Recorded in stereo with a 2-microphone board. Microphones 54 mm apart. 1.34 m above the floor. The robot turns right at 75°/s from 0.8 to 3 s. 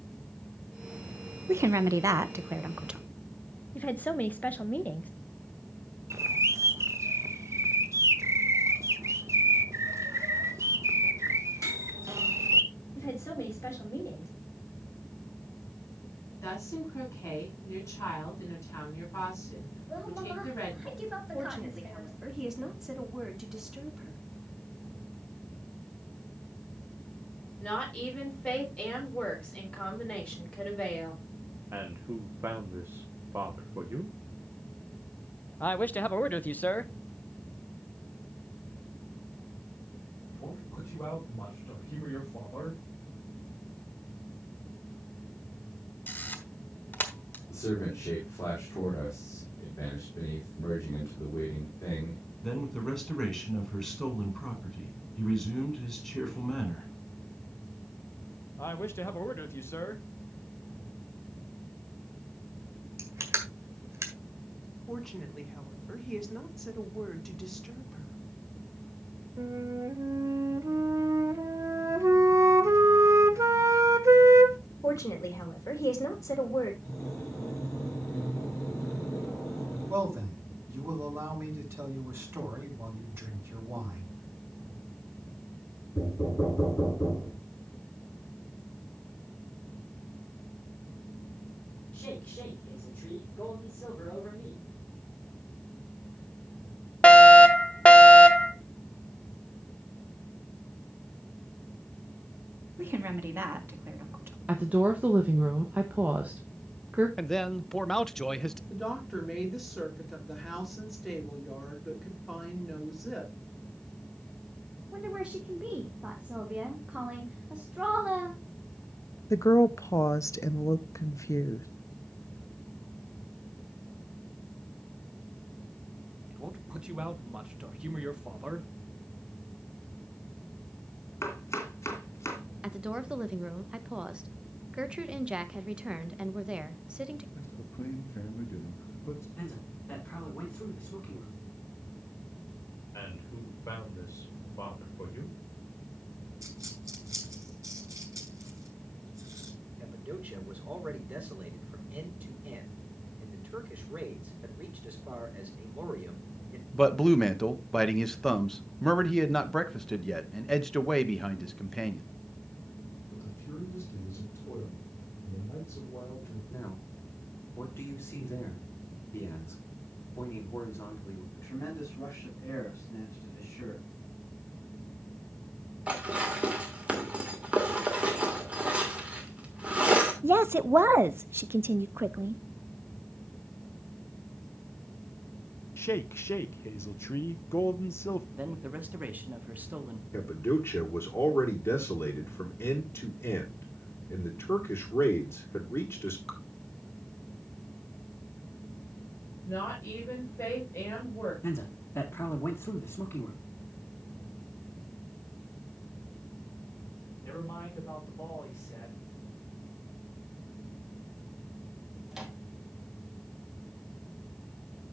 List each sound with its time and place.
1.5 s a woman speaking: 125° right, 0.7 m; by 3.0 s 10° right, 0.7 m
3.8 s a woman speaking: 30° left (ahead or behind), 0.9 m
6.1 s a bird: 65° right (ahead or behind), 0.8 m
11.6 s a microwave: 65° left (ahead or behind), 4.5 m
12.9 s a woman speaking: 60° left (ahead or behind), 4 m
16.4 s a woman speaking: 65° left (ahead or behind), 8.5 m
19.9 s a woman speaking: 10° right (ahead or behind), 3.5 m
21.3 s a woman speaking: 5° right (ahead or behind), 2.5 m
27.6 s a woman speaking: 20° left (ahead or behind), 4 m
31.7 s a man speaking: 50° right (ahead or behind), 1.1 m
35.6 s a man speaking: 35° left (ahead or behind), 0.5 m
40.3 s a man speaking: 50° left (ahead or behind), 5.5 m
46.1 s a camera shutter: 35° left (ahead or behind), 1.2 m
47.5 s a man speaking: 65° left (ahead or behind), 4.5 m
52.4 s a man speaking: 10° left (ahead or behind), 5 m
58.6 s a man speaking: 50° left (ahead or behind), 1.1 m
63.0 s crushing: 60° right (ahead or behind), 1.7 m
64.9 s a woman speaking: 5° left (ahead or behind), 1.8 m
69.4 s a flute: 65° right (ahead or behind), 0.7 m
74.8 s a woman speaking: 85° left, 2.5 m
76.8 s breathing: 45° left (ahead or behind), 6 m
79.9 s a man speaking: 50° right (ahead or behind), 4 m
86.0 s knocking: 65° left (ahead or behind), 8.5 m
91.9 s a man speaking: 25° left (ahead or behind), 5 m
97.0 s a fire alarm: 20° left (ahead or behind), 0.8 m
102.8 s a woman speaking: 45° right (ahead or behind), 1.9 m
104.5 s a woman speaking: 30° right (ahead or behind), 0.9 m
107.2 s a man speaking: 10° left (ahead or behind), 0.6 m
108.7 s a woman speaking: centre (ahead or behind), 3.5 m
114.9 s a woman speaking: 15° right (ahead or behind), 1.7 m
119.3 s a woman speaking: 70° left (ahead or behind), 0.7 m
126.3 s a man speaking: 15° right (ahead or behind), 1.5 m
131.2 s chopping: 65° left (ahead or behind), 2.5 m
132.6 s a woman speaking: 20° right (ahead or behind), 0.9 m
137.3 s a man speaking: 55° left (ahead or behind), 1.1 m
139.4 s a man speaking: 25° left (ahead or behind), 6.5 m
142.9 s a man speaking: 70° left (ahead or behind), 4.5 m
146.4 s a dropped coin: 80° right, 5.5 m
149.8 s a man speaking: 35° right (ahead or behind), 4.5 m
156.7 s a man speaking: 5° left (ahead or behind), 0.9 m
163.1 s a man speaking: 50° left (ahead or behind), 5.5 m
166.5 s a man speaking: 50° left (ahead or behind), 3 m
171.3 s a man speaking: 60° left (ahead or behind), 8 m
175.9 s dishes clattering: 25° right (ahead or behind), 2.5 m
180.2 s a woman speaking: 50° right (ahead or behind), 0.5 m
185.8 s a man speaking: 55° left (ahead or behind), 0.5 m
188.3 s a man speaking: 35° right (ahead or behind), 1.4 m
190.1 s a man speaking: 55° left (ahead or behind), 1.7 m
196.3 s dripping: 5° left (ahead or behind), 2 m
199.4 s a woman speaking: 40° left (ahead or behind), 5.5 m
201.4 s a man speaking: 55° left (ahead or behind), 1.6 m
207.2 s a man speaking: 45° left (ahead or behind), 5.5 m
212.1 s a microwave: 10° right (ahead or behind), 2.5 m